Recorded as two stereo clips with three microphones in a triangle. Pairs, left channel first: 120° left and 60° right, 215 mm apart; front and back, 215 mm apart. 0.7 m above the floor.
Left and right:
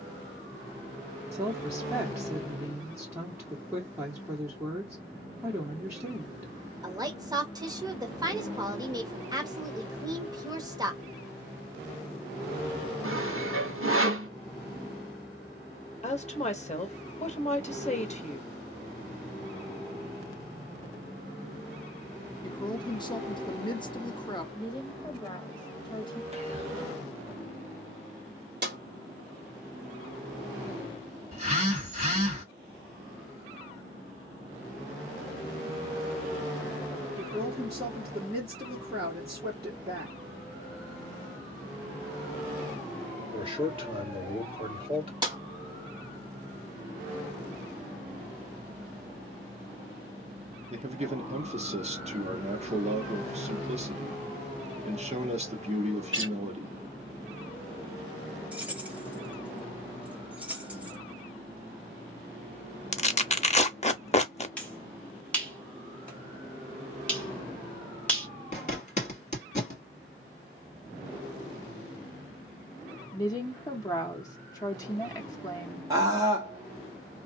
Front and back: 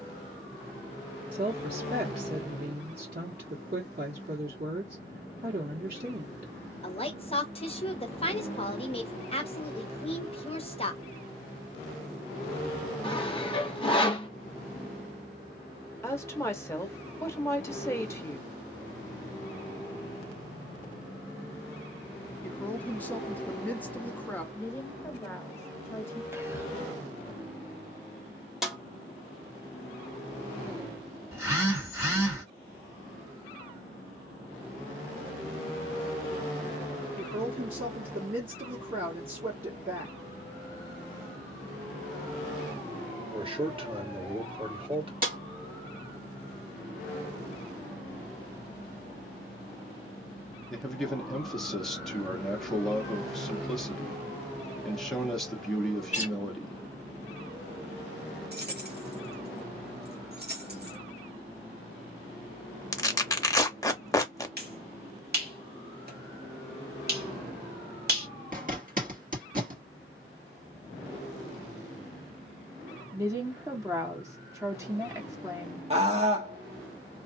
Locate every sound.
1.3 s a woman speaking: 140° right, 1.4 m
6.8 s a woman speaking: 10° right, 0.8 m
13.0 s sawing: 65° right, 0.8 m
16.0 s a woman speaking: 75° left, 0.9 m
22.4 s a woman speaking: 75° left, 0.5 m
24.6 s a woman speaking: 70° left, 1.1 m
26.3 s whispering: 105° right, 0.7 m
28.6 s a snare drum: 90° right, 0.9 m
31.3 s a phone buzzing: 105° right, 1.6 m
37.2 s a woman speaking: 130° right, 1.3 m
43.3 s a man speaking: 120° right, 1.5 m
45.2 s a snare drum: 130° right, 1.8 m
50.7 s a man speaking: 90° right, 1.0 m
56.1 s a guitar: 50° right, 1.1 m
58.5 s keys jangling: 145° right, 1.0 m
62.9 s tearing paper: 70° left, 0.5 m
64.6 s a finger snap: 160° right, 1.2 m
68.5 s a zipper: 155° left, 1.6 m
73.1 s a woman speaking: 140° left, 1.0 m
75.9 s a scream: 130° right, 1.6 m